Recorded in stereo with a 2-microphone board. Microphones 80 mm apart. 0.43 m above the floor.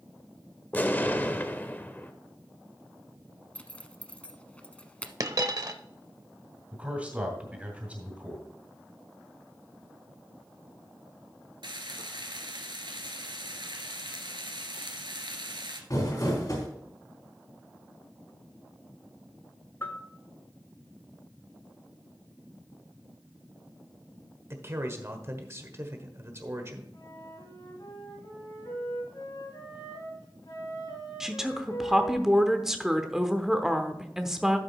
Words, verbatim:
The car stopped at the entrance of the court. It carries an authentic certificate of its origin. She took her poppy-bordered skirt over her arm and smiled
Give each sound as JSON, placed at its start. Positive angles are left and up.
{"t": 0.7, "sound": "an explosion", "side_deg": 25, "distance_m": 0.7}
{"t": 3.5, "sound": "a zipper", "side_deg": 20, "distance_m": 0.9}
{"t": 5.2, "sound": "a dropped coin", "side_deg": -45, "distance_m": 0.8}
{"t": 6.7, "sound": "a man speaking", "side_deg": -15, "distance_m": 2.0}
{"t": 11.6, "sound": "frying", "side_deg": -80, "distance_m": 1.4}
{"t": 15.9, "sound": "crumpling", "side_deg": 55, "distance_m": 3.5}
{"t": 19.8, "sound": "a bell", "side_deg": 30, "distance_m": 1.0}
{"t": 24.5, "sound": "a man speaking", "side_deg": -35, "distance_m": 1.4}
{"t": 26.9, "sound": "a flute", "side_deg": 75, "distance_m": 4.5}
{"t": 31.2, "sound": "a woman speaking", "side_deg": -5, "distance_m": 0.9}